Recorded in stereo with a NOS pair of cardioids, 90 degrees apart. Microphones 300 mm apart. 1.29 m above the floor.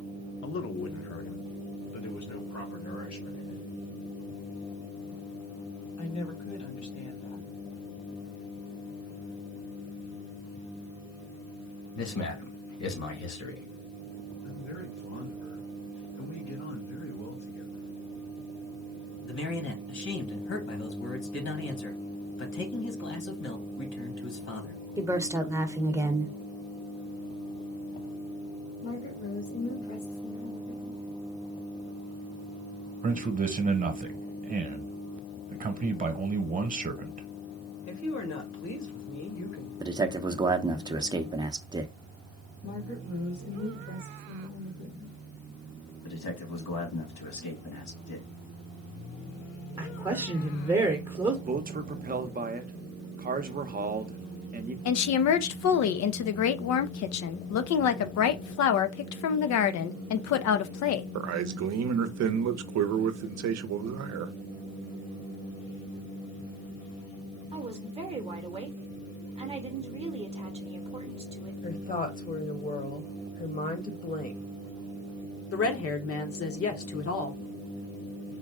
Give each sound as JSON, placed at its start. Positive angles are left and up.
{"t": 0.4, "sound": "a man speaking", "azimuth_deg": 40, "distance_m": 0.9}
{"t": 6.0, "sound": "a woman speaking", "azimuth_deg": 70, "distance_m": 2.0}
{"t": 11.9, "sound": "a man speaking", "azimuth_deg": 60, "distance_m": 1.6}
{"t": 14.4, "sound": "a man speaking", "azimuth_deg": 60, "distance_m": 1.8}
{"t": 19.2, "sound": "a man speaking", "azimuth_deg": 55, "distance_m": 1.7}
{"t": 25.0, "sound": "a woman speaking", "azimuth_deg": -10, "distance_m": 0.9}
{"t": 28.8, "sound": "a woman speaking", "azimuth_deg": 70, "distance_m": 2.0}
{"t": 33.0, "sound": "a man speaking", "azimuth_deg": -25, "distance_m": 1.2}
{"t": 37.9, "sound": "a woman speaking", "azimuth_deg": 65, "distance_m": 1.7}
{"t": 39.8, "sound": "a man speaking", "azimuth_deg": -15, "distance_m": 0.7}
{"t": 42.6, "sound": "a woman speaking", "azimuth_deg": 70, "distance_m": 1.9}
{"t": 46.0, "sound": "a man speaking", "azimuth_deg": 70, "distance_m": 2.5}
{"t": 49.8, "sound": "a woman speaking", "azimuth_deg": -15, "distance_m": 0.9}
{"t": 51.5, "sound": "a man speaking", "azimuth_deg": -30, "distance_m": 0.7}
{"t": 54.9, "sound": "a woman speaking", "azimuth_deg": 65, "distance_m": 0.6}
{"t": 61.1, "sound": "a man speaking", "azimuth_deg": -65, "distance_m": 0.7}
{"t": 67.5, "sound": "a woman speaking", "azimuth_deg": -20, "distance_m": 0.9}
{"t": 71.6, "sound": "a woman speaking", "azimuth_deg": 25, "distance_m": 1.1}
{"t": 75.5, "sound": "a woman speaking", "azimuth_deg": 50, "distance_m": 1.1}